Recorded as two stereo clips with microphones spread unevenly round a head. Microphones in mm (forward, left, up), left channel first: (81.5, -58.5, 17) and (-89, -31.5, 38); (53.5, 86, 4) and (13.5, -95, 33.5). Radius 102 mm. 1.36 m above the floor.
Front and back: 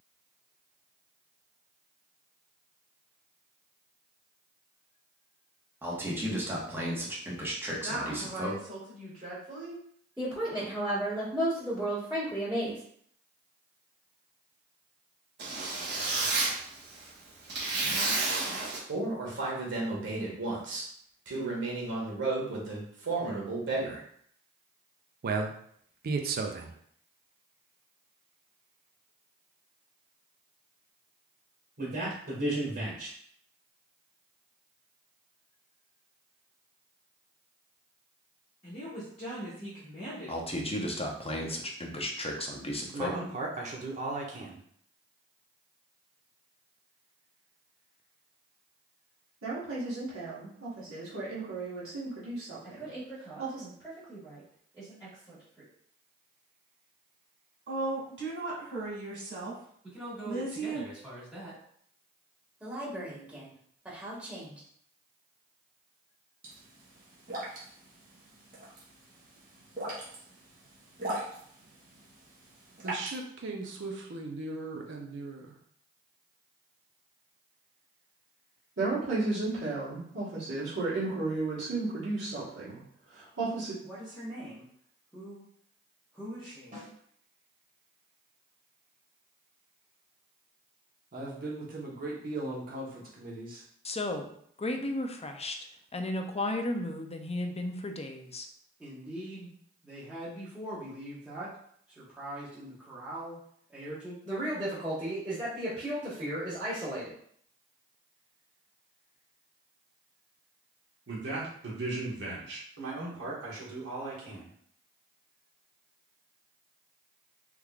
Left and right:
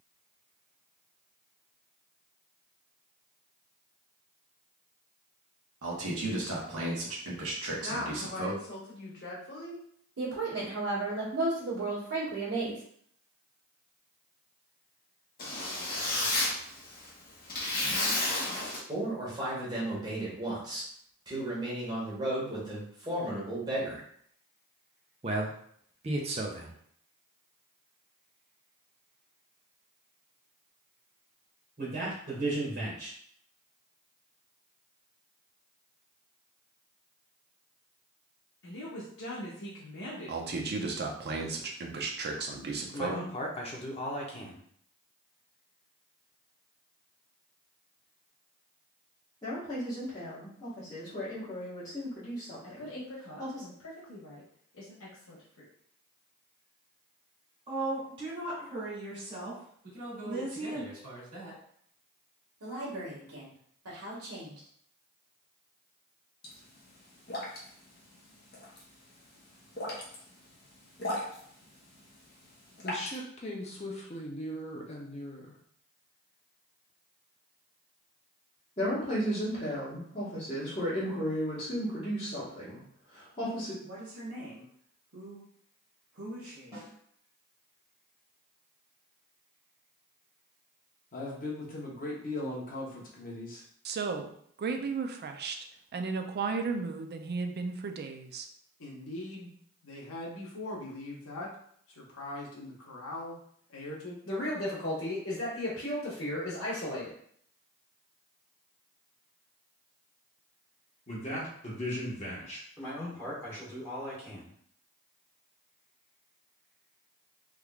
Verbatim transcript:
I'll teach you to stop playing such impish tricks on Now, have decent I folk. insulted you dreadfully? The appointment, however, left most of the world frankly amazed. Four or five of them obeyed at once, two remaining on the road with the formidable beggar. Well, be it so then. With that, the vision vanished. And it was done as he commanded. I'll teach you to stop playing such impish tricks on decent For my folk. own part, I shall do all I can. There are places in town, offices, where inquiry would soon produce A something. good apricot Office- when perfectly ripe is an excellent fruit. Oh, do not hurry yourself. We can all go Lizzie together and- as far as that. The library again, but how changed. The ship came swiftly nearer and nearer. There are places in town, offices, where inquiry would soon produce something. Offices. What is her name? Who, who is she? I've been with him a great deal on conference committees. So, greatly refreshed, and in a quieter mood than he had been for days. Indeed, they had before believed that, surprised in the corral, Ayrton. The real difficulty is that the appeal to fear is isolated. With that, the vision vanished. For my own part, I shall do all I can.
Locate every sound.
5.8 s a man speaking: 110° right, 1.3 m
7.8 s a woman speaking: 115° left, 1.6 m
10.2 s a woman speaking: 100° right, 1.8 m
15.4 s a zipper: 130° left, 1.0 m
18.9 s a man speaking: 175° right, 1.5 m
25.2 s a man speaking: 160° right, 0.5 m
31.8 s a man speaking: 150° right, 1.6 m
38.6 s a woman speaking: 55° left, 0.8 m
40.3 s a man speaking: 65° right, 0.8 m
42.9 s a man speaking: 120° left, 0.7 m
49.4 s a woman speaking: 150° left, 1.3 m
52.6 s a woman speaking: 80° left, 1.3 m
57.7 s a woman speaking: 170° right, 1.9 m
59.8 s a man speaking: 105° right, 2 m
62.6 s a woman speaking: 105° right, 1.7 m
66.4 s a pop: 125° left, 0.8 m
72.8 s a woman speaking: 135° left, 0.6 m
78.8 s a woman speaking: 140° left, 1.3 m
83.8 s a woman speaking: 90° right, 1.2 m
86.7 s a snare drum: 165° right, 1.7 m
91.1 s a man speaking: 125° left, 0.9 m
93.8 s a woman speaking: 65° right, 0.5 m
98.8 s a man speaking: 85° left, 1.0 m
104.2 s a man speaking: 110° left, 1.5 m
111.1 s a man speaking: 135° left, 1.2 m
112.8 s a man speaking: 160° left, 1.6 m